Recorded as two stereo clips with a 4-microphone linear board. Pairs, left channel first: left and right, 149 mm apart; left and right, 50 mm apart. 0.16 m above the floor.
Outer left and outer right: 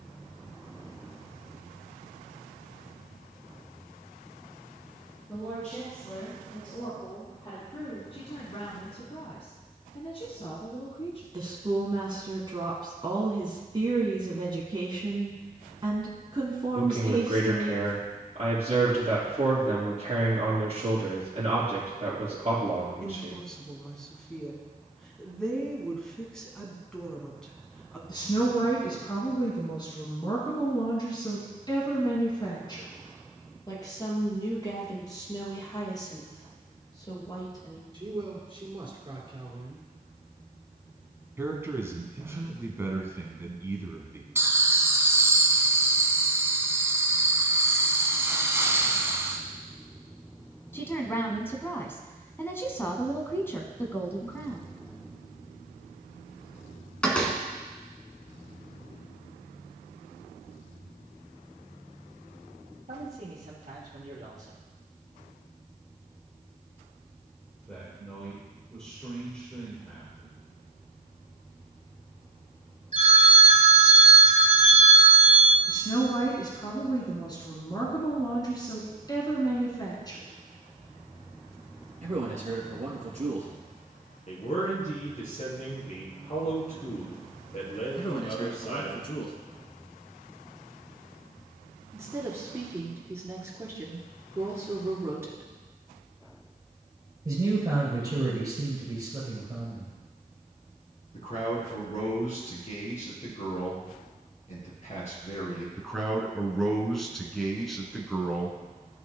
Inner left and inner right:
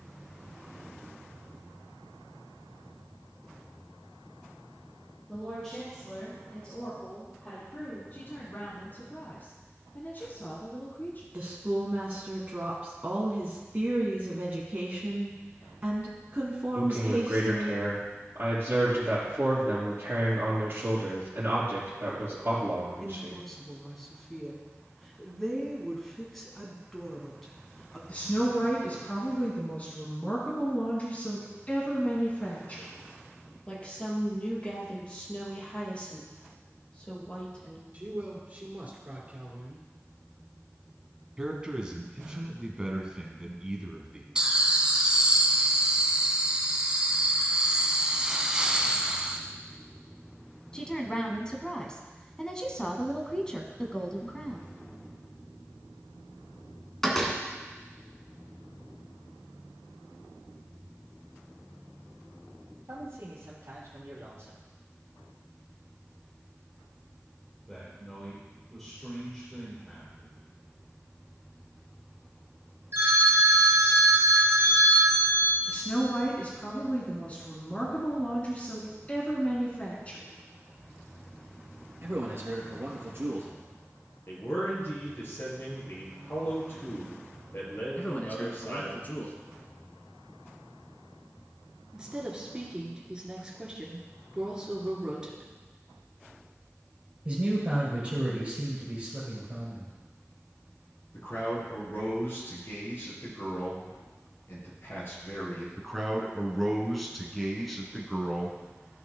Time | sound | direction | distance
5.3 | a woman speaking | 15° left (ahead or behind) | 3 m
8.1 | a woman speaking | 40° left (ahead or behind) | 1.7 m
11.3 | a woman speaking | 30° right (ahead or behind) | 1.3 m
16.8 | a man speaking | 45° right (ahead or behind) | 3 m
23.0 | a woman speaking | 5° left (ahead or behind) | 1.6 m
28.1 | a woman speaking | 30° left (ahead or behind) | 1.8 m
33.7 | a woman speaking | 25° left (ahead or behind) | 3 m
37.9 | a man speaking | 30° right (ahead or behind) | 2.5 m
41.4 | a man speaking | 15° right (ahead or behind) | 1.3 m
44.4 | laughter | 15° right (ahead or behind) | 1.0 m
50.7 | a woman speaking | 15° left (ahead or behind) | 1.0 m
57.0 | a door slam | 5° left (ahead or behind) | 1.3 m
62.9 | a man speaking | 50° right (ahead or behind) | 3 m
67.7 | a man speaking | 10° left (ahead or behind) | 3.5 m
72.9 | a phone ringing | 50° right (ahead or behind) | 1.9 m
75.7 | a woman speaking | 25° left (ahead or behind) | 1.9 m
82.0 | a man speaking | 50° right (ahead or behind) | 3 m
84.3 | a man speaking | 50° left (ahead or behind) | 3.5 m
88.0 | a man speaking | 35° left (ahead or behind) | 1.4 m
91.9 | a woman speaking | 15° right (ahead or behind) | 2 m
97.2 | a man speaking | 25° right (ahead or behind) | 3 m
101.1 | a man speaking | 50° left (ahead or behind) | 3.5 m
105.8 | a man speaking | centre (ahead or behind) | 1.6 m